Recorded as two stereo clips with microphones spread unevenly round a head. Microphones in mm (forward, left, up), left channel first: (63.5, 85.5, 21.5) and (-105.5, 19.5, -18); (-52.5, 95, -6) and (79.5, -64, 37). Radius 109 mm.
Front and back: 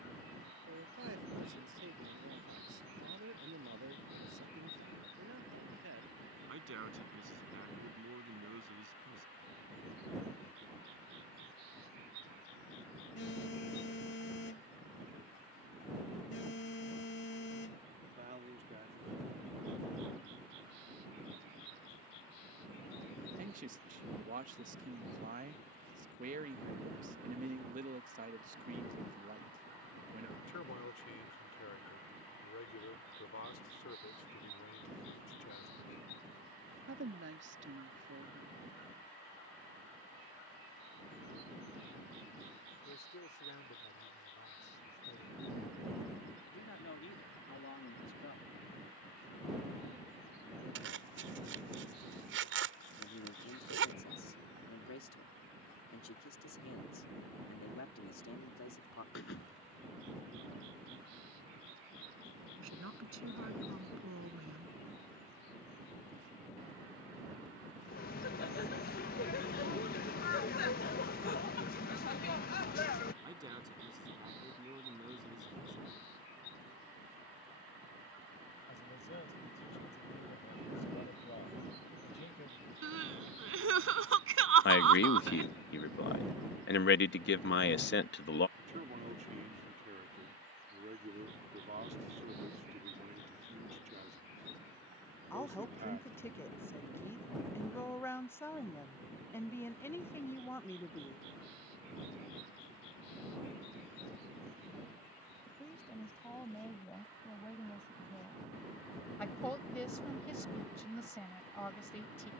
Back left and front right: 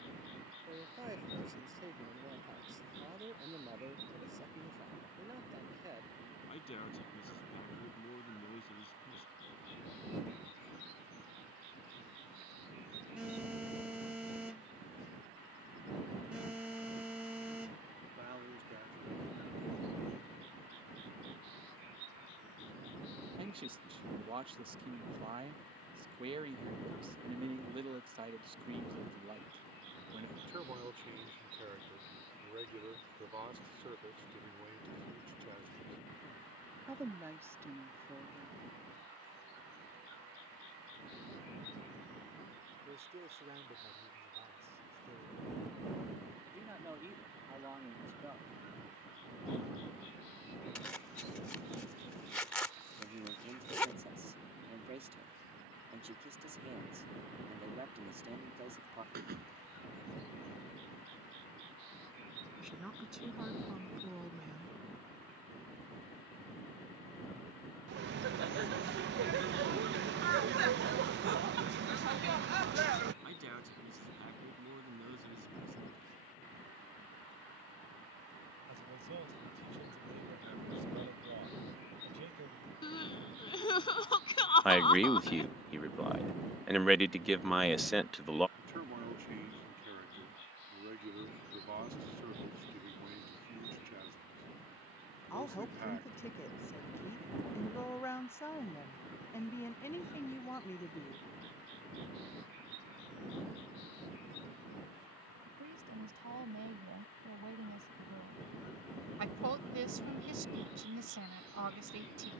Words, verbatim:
So the five horses stayed near the house. The father and the mother put a sucking fowl. They knocked on the head. I doubt if missus Bear would know the noises mister Woodpecker made. The fowlers gradually returned. Anxiously, she watched the skimming fly, squaring her lips and emitting little excited screams of delight. When after a while change in character, the regular, crevassed surface giving way to huge chest. Have a nice dinner, Frodo. Was still surrounded by the evening lights, staring. I do not know either how long we must go. So he went in to the princess and embraced her, and she kissed his hands, and they wept in the standing place of Clockwork. You should not be too hard upon the poor old man. I doubt if missus Bear would know the noises mister Woodpecker made. As a result of the teachings of Abraham and his God of Law, Jacob... I agree with you, he replied, and am ready to give my assent to the law. After a while changed in character, the regular, crevassed surface giving way to huge chasms. I'll help print the tickets, said Keith, and go around selling them, and be in anything you want me to be. The priest and his tall mandarin were awaiting us at the gate. I quote this from his speech in the Senate, August eighteenth.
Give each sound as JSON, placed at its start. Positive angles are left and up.
{"t": 0.7, "sound": "a man speaking", "azimuth_deg": -125}
{"t": 6.5, "sound": "a man speaking", "azimuth_deg": -165}
{"t": 13.1, "sound": "a phone buzzing", "azimuth_deg": 30}
{"t": 18.1, "sound": "a man speaking", "azimuth_deg": -105}
{"t": 23.4, "sound": "a man speaking", "azimuth_deg": -120}
{"t": 30.4, "sound": "a man speaking", "azimuth_deg": 20}
{"t": 36.9, "sound": "a woman speaking", "azimuth_deg": -130}
{"t": 42.9, "sound": "a man speaking", "azimuth_deg": 15}
{"t": 46.5, "sound": "a man speaking", "azimuth_deg": 30}
{"t": 50.8, "sound": "a zipper", "azimuth_deg": -145}
{"t": 53.0, "sound": "a man speaking", "azimuth_deg": 15}
{"t": 59.1, "sound": "a thud", "azimuth_deg": -10}
{"t": 62.6, "sound": "a woman speaking", "azimuth_deg": -135}
{"t": 67.9, "sound": "laughter", "azimuth_deg": -20}
{"t": 73.2, "sound": "a man speaking", "azimuth_deg": -85}
{"t": 78.7, "sound": "a man speaking", "azimuth_deg": -30}
{"t": 82.8, "sound": "crying", "azimuth_deg": -160}
{"t": 84.7, "sound": "a man speaking", "azimuth_deg": 45}
{"t": 88.6, "sound": "a man speaking", "azimuth_deg": -105}
{"t": 95.3, "sound": "a woman speaking", "azimuth_deg": 110}
{"t": 105.5, "sound": "a woman speaking", "azimuth_deg": -60}
{"t": 109.2, "sound": "a woman speaking", "azimuth_deg": -60}